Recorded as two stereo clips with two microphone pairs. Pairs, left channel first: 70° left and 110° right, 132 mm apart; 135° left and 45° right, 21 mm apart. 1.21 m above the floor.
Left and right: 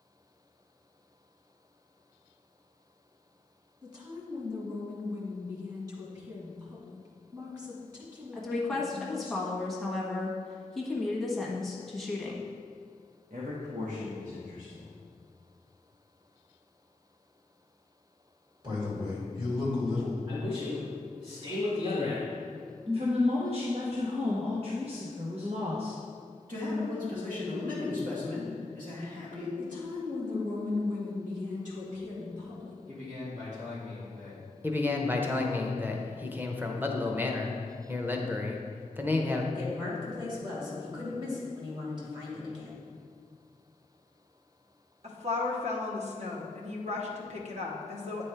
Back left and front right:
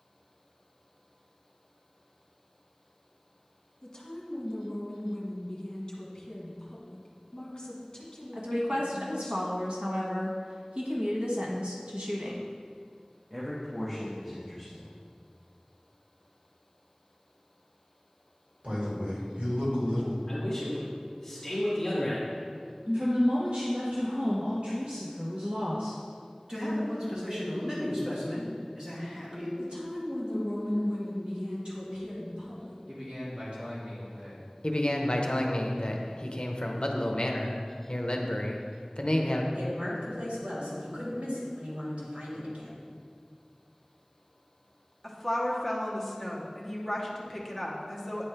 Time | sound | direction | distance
3.8 | a woman speaking | 175° right | 1.7 m
8.3 | a woman speaking | 20° right | 1.2 m
13.3 | a man speaking | 130° right | 1.0 m
18.6 | a man speaking | 60° right | 2.5 m
20.3 | a man speaking | 165° right | 2 m
22.9 | a woman speaking | 70° right | 0.8 m
26.5 | a man speaking | 115° right | 2.5 m
29.6 | a woman speaking | 90° right | 2.5 m
32.9 | a man speaking | 80° right | 2.5 m
34.6 | a man speaking | 170° left | 0.8 m
39.5 | a woman speaking | 55° right | 2.5 m
45.0 | a woman speaking | 140° right | 1.1 m